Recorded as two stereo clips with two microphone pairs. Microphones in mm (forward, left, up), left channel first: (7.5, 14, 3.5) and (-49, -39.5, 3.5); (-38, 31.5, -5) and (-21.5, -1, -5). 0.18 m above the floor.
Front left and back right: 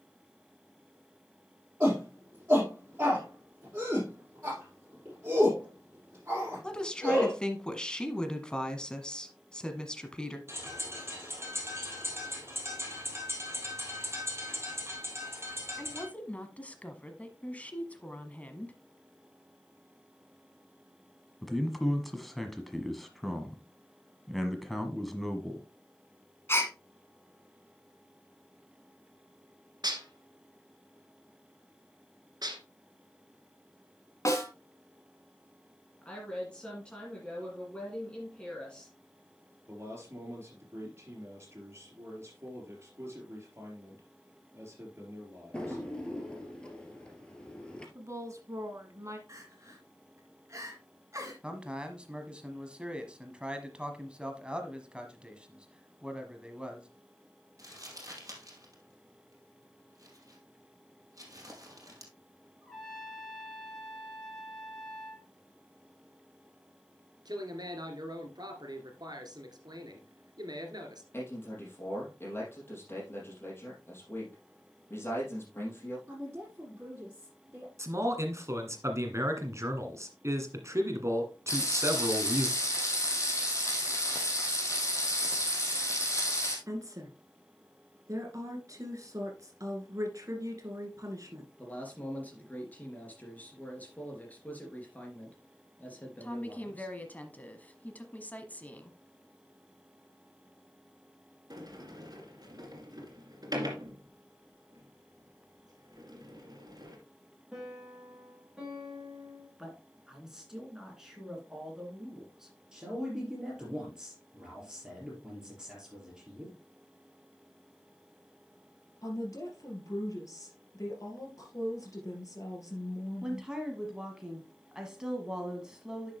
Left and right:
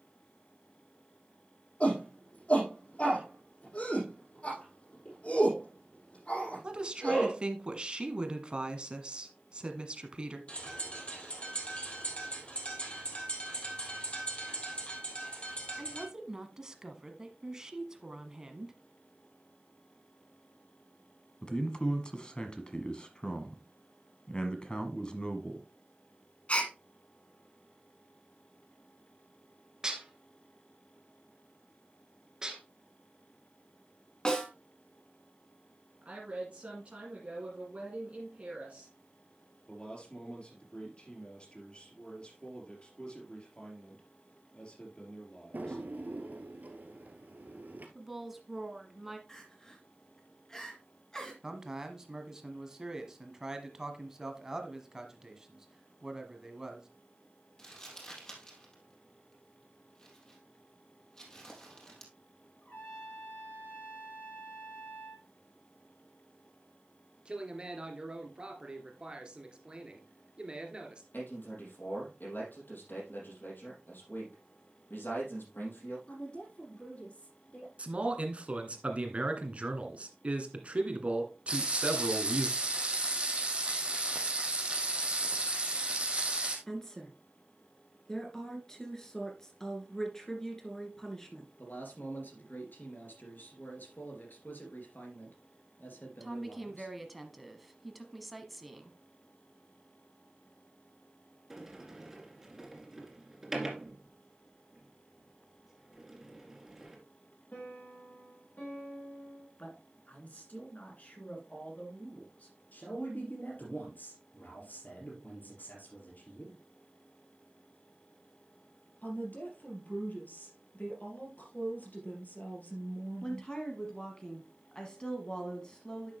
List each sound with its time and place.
1.8 s a shout: 155° left, 5.5 m
6.6 s a woman speaking: 30° right, 1.2 m
10.5 s a bird: 170° left, 2 m
15.8 s a woman speaking: 10° right, 1.1 m
21.4 s a man speaking: 130° left, 1.3 m
26.5 s a gasp: 80° left, 1.3 m
29.8 s dishes clattering: 135° right, 1.9 m
34.2 s a snare drum: 55° left, 1.8 m
36.0 s a woman speaking: 30° right, 2 m
39.7 s a man speaking: 170° left, 4 m
45.5 s a drawer: 35° right, 1.8 m
48.0 s a woman speaking: 145° right, 1.4 m
49.3 s crying: 175° right, 3 m
51.4 s a man speaking: 95° right, 1.2 m
57.6 s crumpling: straight behind, 2.5 m
62.6 s a trumpet: 130° left, 3 m
67.2 s a man speaking: 125° right, 2.5 m
71.1 s a man speaking: 100° left, 4.5 m
76.1 s a woman speaking: 150° left, 5.5 m
77.8 s a man speaking: 105° right, 1.6 m
81.5 s frying: 5° right, 2.5 m
86.7 s a woman speaking: 175° right, 2.5 m
91.6 s a man speaking: 110° left, 3 m
96.2 s a woman speaking: 20° left, 1.1 m
101.5 s a sliding door: 145° right, 2.5 m
107.5 s a piano: 140° left, 5.5 m
109.6 s a man speaking: 140° left, 2.5 m
112.7 s a man speaking: 140° left, 4.5 m
119.0 s a woman speaking: 80° left, 3.5 m
123.2 s a woman speaking: 150° left, 1.2 m